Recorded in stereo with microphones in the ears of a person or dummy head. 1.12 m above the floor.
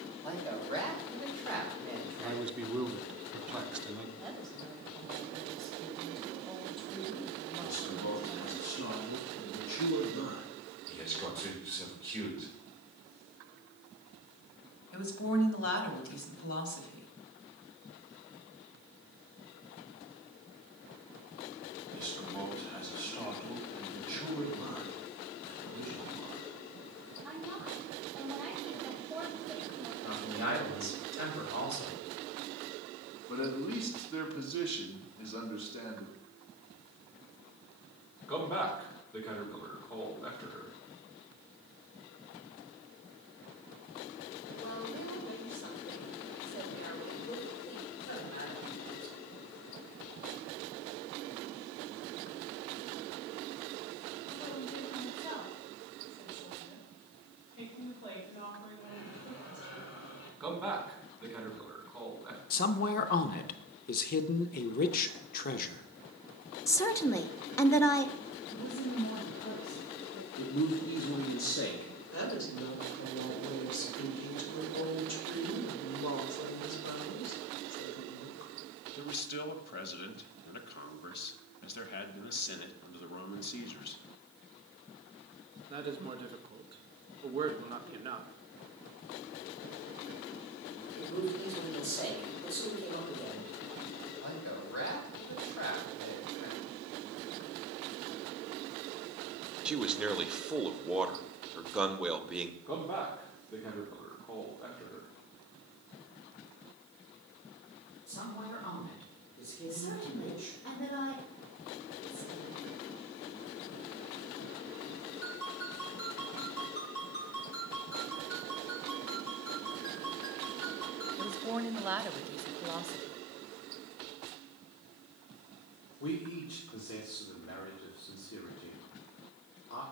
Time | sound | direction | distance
0.2 | a man speaking | 30° left (ahead or behind) | 1.9 m
2.2 | a man speaking | 5° right (ahead or behind) | 0.8 m
4.2 | a woman speaking | centre (ahead or behind) | 2.5 m
7.6 | a man speaking | 75° left (ahead or behind) | 2.5 m
10.9 | a man speaking | 15° left (ahead or behind) | 3.5 m
14.9 | a woman speaking | 80° left | 2 m
21.9 | a man speaking | 15° left (ahead or behind) | 5.5 m
27.2 | a woman speaking | 5° right (ahead or behind) | 5 m
30.0 | a man speaking | 65° left (ahead or behind) | 3.5 m
33.3 | a man speaking | 25° left (ahead or behind) | 1.2 m
38.3 | a man speaking | 15° left (ahead or behind) | 3 m
44.5 | a woman speaking | 70° left (ahead or behind) | 3 m
48.0 | a man speaking | 70° left (ahead or behind) | 5.5 m
54.3 | a woman speaking | 45° left (ahead or behind) | 4.5 m
58.8 | a microwave | 75° left (ahead or behind) | 2 m
60.4 | a man speaking | 5° right (ahead or behind) | 3 m
62.5 | a woman speaking | 50° left (ahead or behind) | 0.5 m
66.7 | a woman speaking | 20° left (ahead or behind) | 0.5 m
68.5 | a woman speaking | 75° left (ahead or behind) | 3 m
70.4 | a man speaking | 60° left (ahead or behind) | 1.1 m
72.1 | a woman speaking | 75° left (ahead or behind) | 4 m
79.0 | a man speaking | 55° left (ahead or behind) | 1.0 m
85.7 | a woman speaking | 30° right (ahead or behind) | 1.2 m
91.0 | a man speaking | 50° left (ahead or behind) | 5.5 m
94.2 | a man speaking | 80° left | 4 m
99.7 | a man speaking | 5° right (ahead or behind) | 0.6 m
102.7 | a man speaking | 15° left (ahead or behind) | 1.4 m
108.1 | a woman speaking | 30° left (ahead or behind) | 3 m
109.7 | a woman speaking | 50° left (ahead or behind) | 3 m
115.2 | a ringtone | 70° left (ahead or behind) | 4.5 m
121.2 | a woman speaking | 10° right (ahead or behind) | 0.5 m
126.0 | a man speaking | 70° left (ahead or behind) | 1.5 m